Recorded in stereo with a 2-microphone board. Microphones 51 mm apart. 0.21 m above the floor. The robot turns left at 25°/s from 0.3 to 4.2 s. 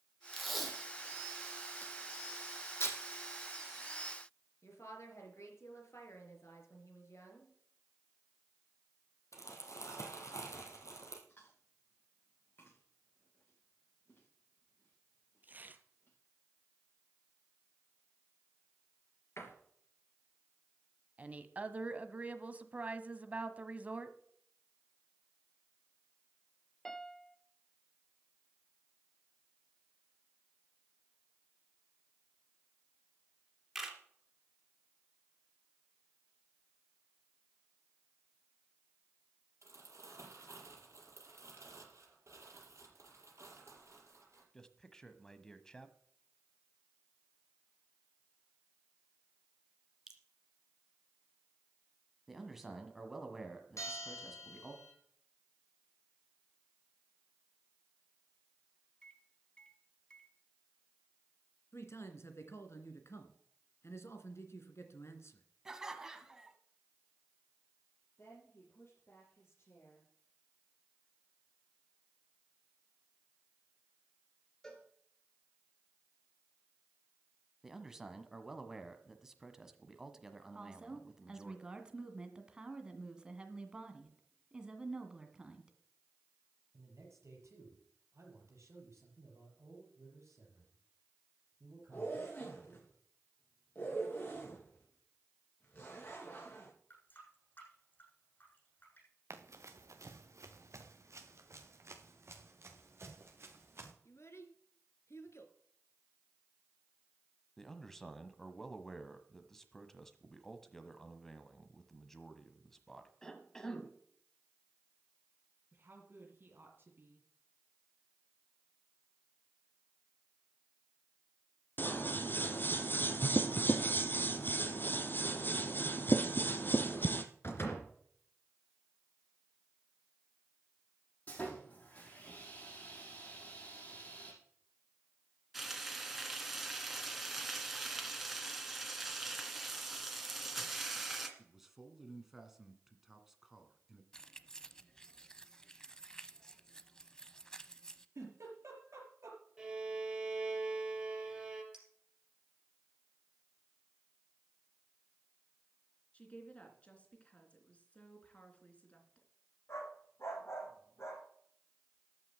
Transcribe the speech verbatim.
Your father had a great deal of fire in his eyes when he was young. Any other agreeable surprises about the resort? Just picture it, my dear chap. The undersigned are well aware that this protest will be all... Three times have they called on you to come, and as often did you forget to answer. Then he pushed back his chair. The undersigned are well aware that this protest will be altogether unwieldy also, with the majority. As regards movement, the power that moves the heavenly bodies is of a nobler kind. And the next day, too, I want to show you something about old River Severn. You will come. You ready? Here we go. The undersigned are well aware that this protest will be altogether unavailing with the majority of this body. But how good he ought to be. Folded and fastened to Top's collar in a... She gave it up just because it was so powerfully seductive.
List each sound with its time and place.
0.3 s tape being pulled: 5° right (ahead or behind), 2 m; by 3.2 s 65° left (ahead or behind), 2 m
4.6 s a woman speaking: 70° left (ahead or behind), 4 m
9.3 s crumpling: 85° left, 2.5 m
11.3 s chewing: 50° left (ahead or behind), 6 m
15.4 s tearing paper: 35° right (ahead or behind), 1.0 m
19.4 s a door slam: 60° left (ahead or behind), 3 m
21.2 s a woman speaking: 30° right (ahead or behind), 1.1 m
26.9 s a piano: 10° left (ahead or behind), 0.6 m
33.8 s a camera shutter: 5° right (ahead or behind), 3 m
39.6 s crumpling: 75° right (ahead or behind), 5.5 m
44.5 s a man speaking: 15° left (ahead or behind), 1.0 m
50.1 s dripping: 10° right (ahead or behind), 1.8 m
52.3 s a man speaking: 5° right (ahead or behind), 1.7 m
53.8 s a bell: 80° left, 4 m
59.0 s a microwave: 20° left (ahead or behind), 1.5 m
61.7 s a man speaking: 65° left (ahead or behind), 2 m
65.7 s laughter: 10° right (ahead or behind), 1.6 m
68.2 s a woman speaking: 55° left (ahead or behind), 4.5 m
74.6 s a cowbell: 10° left (ahead or behind), 3 m
77.6 s a man speaking: 10° right (ahead or behind), 1.2 m
80.5 s a woman speaking: 15° right (ahead or behind), 1.8 m
86.7 s a man speaking: 75° right (ahead or behind), 6.5 m
91.9 s a zipper: 45° left (ahead or behind), 5.5 m
96.9 s a running tap: 40° left (ahead or behind), 7.5 m
99.3 s running footsteps: 70° right (ahead or behind), 1.4 m; by 103.9 s 55° right (ahead or behind), 4 m
104.0 s a child speaking: 60° left (ahead or behind), 2.0 m
107.6 s a man speaking: 10° left (ahead or behind), 1.1 m
113.2 s a cough: 10° left (ahead or behind), 1.0 m
115.7 s a woman speaking: 45° right (ahead or behind), 2.5 m
121.8 s scissors: 40° left (ahead or behind), 1.1 m
127.4 s a door slam: 55° left (ahead or behind), 2.5 m
131.3 s sawing: 35° left (ahead or behind), 5 m
135.5 s frying: centre (ahead or behind), 2 m
141.4 s a man speaking: 5° right (ahead or behind), 1.9 m
144.1 s keys jangling: 15° left (ahead or behind), 0.8 m
148.2 s a giggle: 75° right (ahead or behind), 5 m
149.6 s a violin: 15° right (ahead or behind), 3 m
151.7 s a clink: 20° right (ahead or behind), 4 m
156.1 s a woman speaking: 25° left (ahead or behind), 2.5 m
159.7 s a dog barking: 65° left (ahead or behind), 5 m